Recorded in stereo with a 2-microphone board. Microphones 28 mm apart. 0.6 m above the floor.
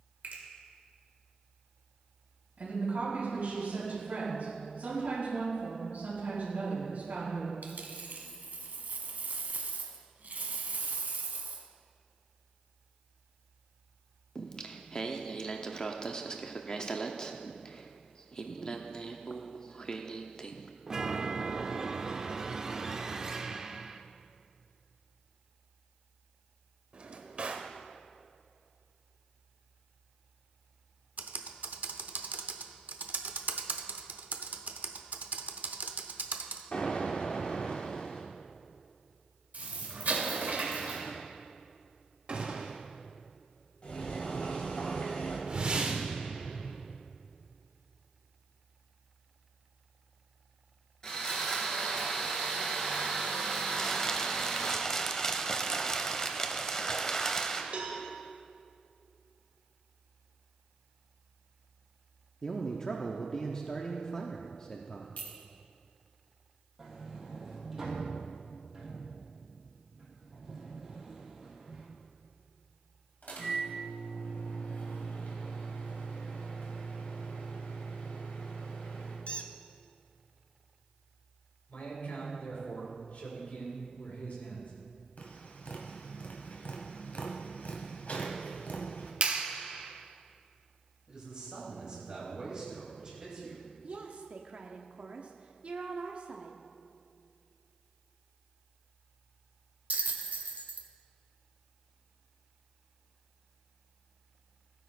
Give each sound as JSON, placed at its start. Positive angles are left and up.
{"t": 0.2, "sound": "a finger snap", "side_deg": -70, "distance_m": 1.9}
{"t": 2.6, "sound": "a woman speaking", "side_deg": -70, "distance_m": 3.5}
{"t": 7.6, "sound": "a dropped coin", "side_deg": -75, "distance_m": 1.0}
{"t": 14.3, "sound": "singing", "side_deg": 30, "distance_m": 0.7}
{"t": 20.9, "sound": "a chime", "side_deg": -20, "distance_m": 0.6}
{"t": 26.9, "sound": "a drawer", "side_deg": -40, "distance_m": 0.9}
{"t": 31.2, "sound": "typing on a keyboard", "side_deg": -70, "distance_m": 0.7}
{"t": 36.7, "sound": "an explosion", "side_deg": 40, "distance_m": 1.4}
{"t": 39.5, "sound": "an explosion", "side_deg": -70, "distance_m": 2.5}
{"t": 42.3, "sound": "a gunshot", "side_deg": -40, "distance_m": 1.7}
{"t": 43.8, "sound": "boiling", "side_deg": 40, "distance_m": 3.5}
{"t": 45.5, "sound": "a whoosh", "side_deg": -35, "distance_m": 1.3}
{"t": 51.0, "sound": "sawing", "side_deg": 25, "distance_m": 3.0}
{"t": 53.7, "sound": "crumpling", "side_deg": 20, "distance_m": 0.7}
{"t": 57.7, "sound": "a cowbell", "side_deg": -55, "distance_m": 1.3}
{"t": 62.4, "sound": "a man speaking", "side_deg": 25, "distance_m": 0.7}
{"t": 65.2, "sound": "a clink", "side_deg": 60, "distance_m": 1.8}
{"t": 66.8, "sound": "a sliding door", "side_deg": -15, "distance_m": 3.0}
{"t": 73.2, "sound": "a microwave", "side_deg": 65, "distance_m": 2.5}
{"t": 79.3, "sound": "a squeak", "side_deg": 40, "distance_m": 0.6}
{"t": 81.7, "sound": "a man speaking", "side_deg": 65, "distance_m": 3.5}
{"t": 85.2, "sound": "tapping", "side_deg": 60, "distance_m": 1.6}
{"t": 89.2, "sound": "a clap", "side_deg": -40, "distance_m": 1.1}
{"t": 91.1, "sound": "a man speaking", "side_deg": -30, "distance_m": 3.0}
{"t": 93.8, "sound": "a woman speaking", "side_deg": -45, "distance_m": 0.8}
{"t": 99.9, "sound": "a bell", "side_deg": -75, "distance_m": 0.9}